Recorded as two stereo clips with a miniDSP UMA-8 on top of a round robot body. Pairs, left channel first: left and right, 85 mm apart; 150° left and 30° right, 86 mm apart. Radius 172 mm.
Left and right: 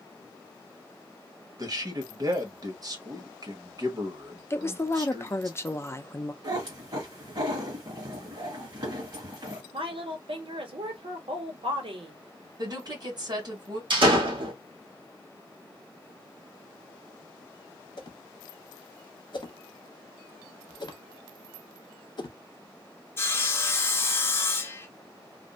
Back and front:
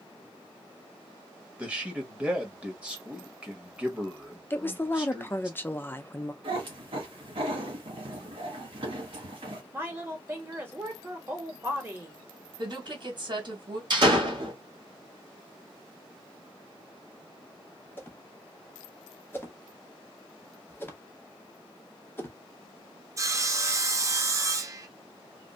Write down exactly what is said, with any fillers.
The sheeted bed did squeak and gibber. And it was the latter streets. part of July when Ma My little finger is worth her whole body. The duplicate set of wood.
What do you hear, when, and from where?
1.6 s a man speaking: 100° right, 1.5 m
4.5 s a woman speaking: 110° left, 0.7 m
6.4 s a cat meowing: 45° right, 1.7 m
9.7 s a woman speaking: 95° right, 1.3 m
12.6 s a woman speaking: 50° right, 1.7 m
13.9 s a door slam: 65° right, 1.3 m
18.0 s a whoosh: 90° left, 1.0 m
23.2 s sawing: 25° left, 0.6 m